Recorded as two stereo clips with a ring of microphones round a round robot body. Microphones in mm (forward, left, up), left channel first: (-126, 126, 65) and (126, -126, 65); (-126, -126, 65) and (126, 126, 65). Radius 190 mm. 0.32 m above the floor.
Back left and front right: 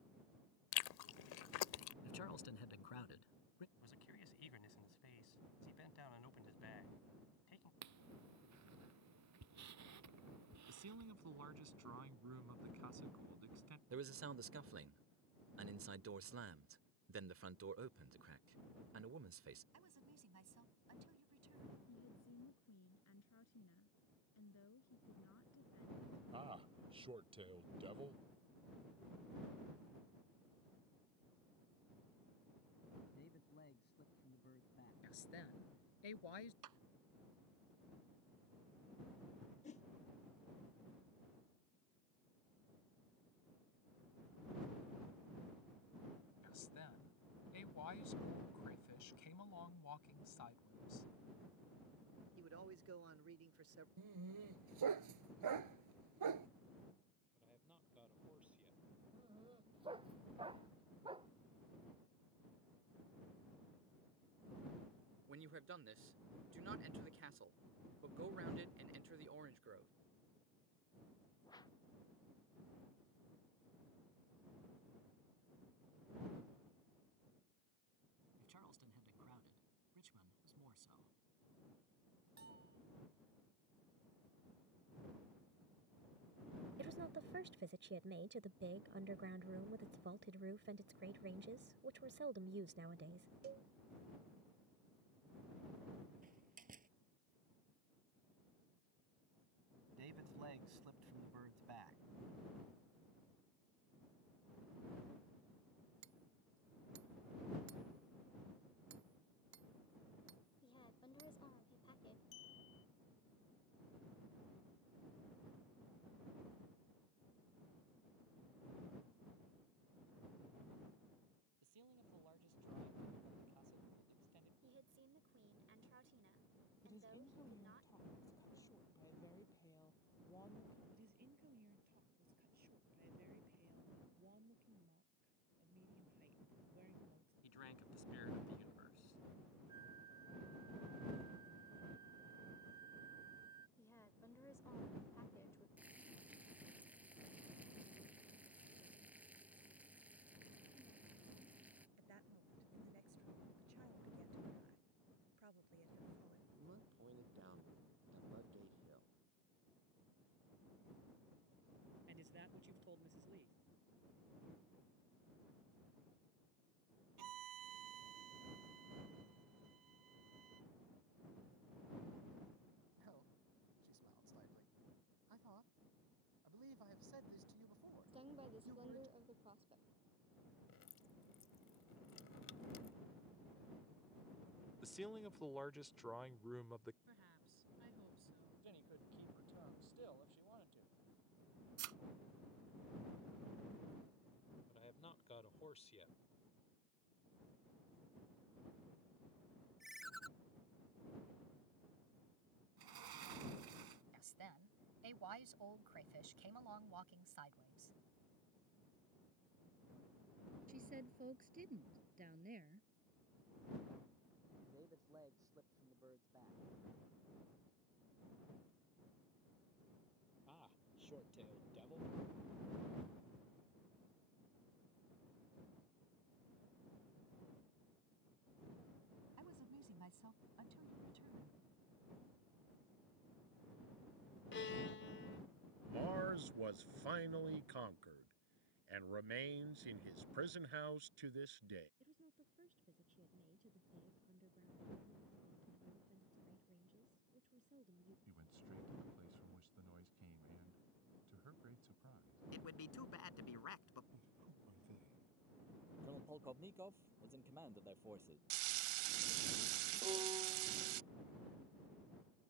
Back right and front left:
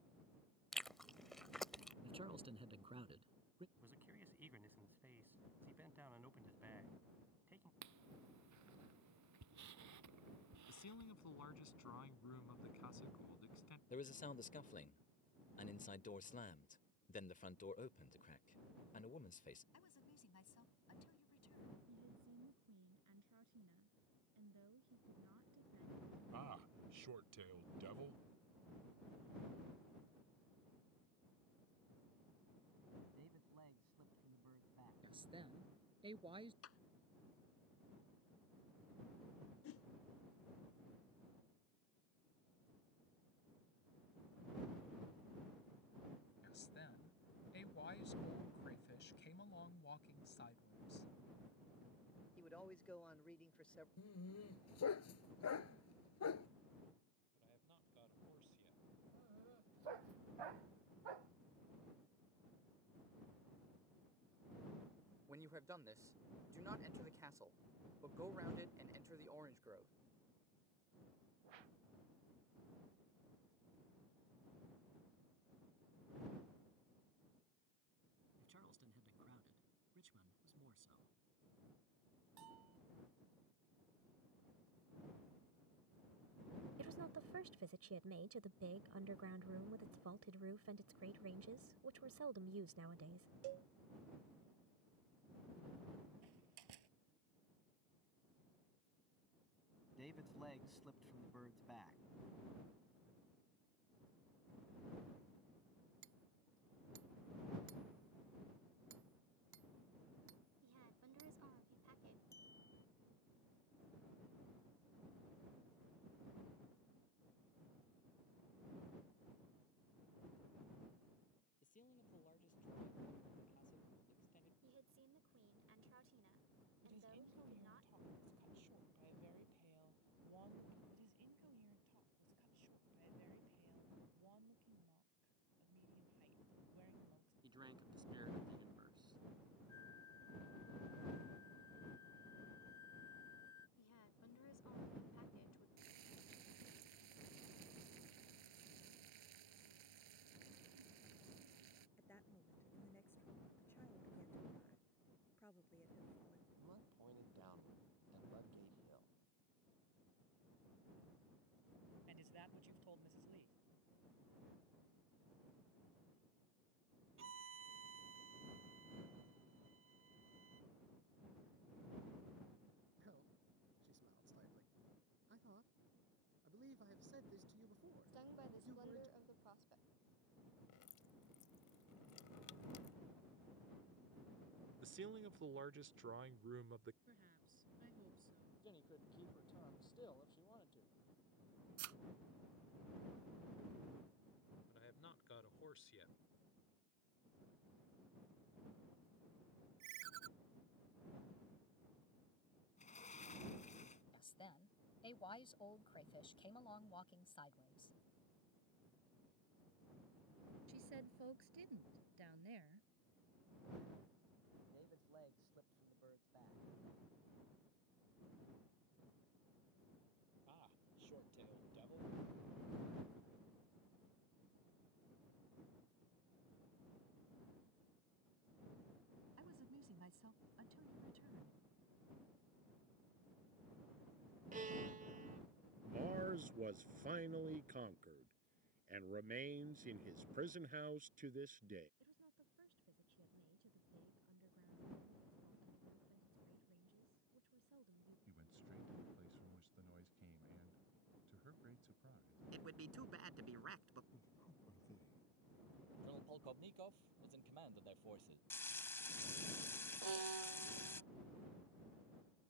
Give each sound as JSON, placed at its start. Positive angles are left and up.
{"t": 0.7, "sound": "chewing", "azimuth_deg": 135}
{"t": 2.0, "sound": "a man speaking", "azimuth_deg": 120}
{"t": 3.8, "sound": "a man speaking", "azimuth_deg": 130}
{"t": 7.8, "sound": "writing", "azimuth_deg": 0}
{"t": 10.7, "sound": "a man speaking", "azimuth_deg": -90}
{"t": 13.9, "sound": "a man speaking", "azimuth_deg": -75}
{"t": 19.7, "sound": "a woman speaking", "azimuth_deg": -90}
{"t": 21.9, "sound": "a woman speaking", "azimuth_deg": 85}
{"t": 26.3, "sound": "a man speaking", "azimuth_deg": 30}
{"t": 33.1, "sound": "a man speaking", "azimuth_deg": 75}
{"t": 35.0, "sound": "a woman speaking", "azimuth_deg": 120}
{"t": 36.6, "sound": "a clap", "azimuth_deg": -85}
{"t": 39.6, "sound": "a whoosh", "azimuth_deg": -165}
{"t": 46.4, "sound": "a woman speaking", "azimuth_deg": 165}
{"t": 52.4, "sound": "a man speaking", "azimuth_deg": -50}
{"t": 54.0, "sound": "a dog barking", "azimuth_deg": -85}
{"t": 57.3, "sound": "a man speaking", "azimuth_deg": 40}
{"t": 59.1, "sound": "a dog barking", "azimuth_deg": 30}
{"t": 65.3, "sound": "a man speaking", "azimuth_deg": -30}
{"t": 71.4, "sound": "a whoosh", "azimuth_deg": 55}
{"t": 78.4, "sound": "a man speaking", "azimuth_deg": -10}
{"t": 82.4, "sound": "a bell", "azimuth_deg": 20}
{"t": 86.8, "sound": "a woman speaking", "azimuth_deg": 5}
{"t": 93.4, "sound": "a cowbell", "azimuth_deg": 20}
{"t": 96.2, "sound": "a door slam", "azimuth_deg": 25}
{"t": 100.0, "sound": "a man speaking", "azimuth_deg": -45}
{"t": 106.0, "sound": "hammering", "azimuth_deg": 0}
{"t": 110.6, "sound": "a woman speaking", "azimuth_deg": 65}
{"t": 112.3, "sound": "a clink", "azimuth_deg": 140}
{"t": 121.6, "sound": "a man speaking", "azimuth_deg": -65}
{"t": 124.6, "sound": "a woman speaking", "azimuth_deg": 0}
{"t": 126.8, "sound": "a woman speaking", "azimuth_deg": 55}
{"t": 130.9, "sound": "a woman speaking", "azimuth_deg": 20}
{"t": 137.4, "sound": "a man speaking", "azimuth_deg": 125}
{"t": 139.7, "sound": "a flute", "azimuth_deg": -90}
{"t": 143.8, "sound": "a woman speaking", "azimuth_deg": -145}
{"t": 145.8, "sound": "boiling", "azimuth_deg": 40}
{"t": 152.0, "sound": "a woman speaking", "azimuth_deg": -50}
{"t": 156.6, "sound": "a man speaking", "azimuth_deg": 15}
{"t": 162.1, "sound": "a man speaking", "azimuth_deg": 15}
{"t": 167.2, "sound": "a violin", "azimuth_deg": -10}
{"t": 173.0, "sound": "a man speaking", "azimuth_deg": -15}
{"t": 178.1, "sound": "a woman speaking", "azimuth_deg": 30}
{"t": 180.7, "sound": "dripping", "azimuth_deg": -170}
{"t": 184.8, "sound": "a man speaking", "azimuth_deg": 45}
{"t": 187.1, "sound": "a woman speaking", "azimuth_deg": -25}
{"t": 188.6, "sound": "a man speaking", "azimuth_deg": -55}
{"t": 191.8, "sound": "a thud", "azimuth_deg": -5}
{"t": 194.7, "sound": "a man speaking", "azimuth_deg": -165}
{"t": 199.8, "sound": "a ringtone", "azimuth_deg": 45}
{"t": 202.8, "sound": "a sliding door", "azimuth_deg": -65}
{"t": 204.1, "sound": "a woman speaking", "azimuth_deg": -60}
{"t": 210.7, "sound": "a woman speaking", "azimuth_deg": 25}
{"t": 214.7, "sound": "a man speaking", "azimuth_deg": 35}
{"t": 220.5, "sound": "a man speaking", "azimuth_deg": 45}
{"t": 229.4, "sound": "a woman speaking", "azimuth_deg": -5}
{"t": 234.5, "sound": "a violin", "azimuth_deg": 100}
{"t": 235.8, "sound": "a man speaking", "azimuth_deg": -25}
{"t": 242.0, "sound": "a woman speaking", "azimuth_deg": 25}
{"t": 248.3, "sound": "a man speaking", "azimuth_deg": -10}
{"t": 252.5, "sound": "a man speaking", "azimuth_deg": 95}
{"t": 254.1, "sound": "a man speaking", "azimuth_deg": -55}
{"t": 256.0, "sound": "a man speaking", "azimuth_deg": 40}
{"t": 258.5, "sound": "frying", "azimuth_deg": -50}
{"t": 260.0, "sound": "a violin", "azimuth_deg": 30}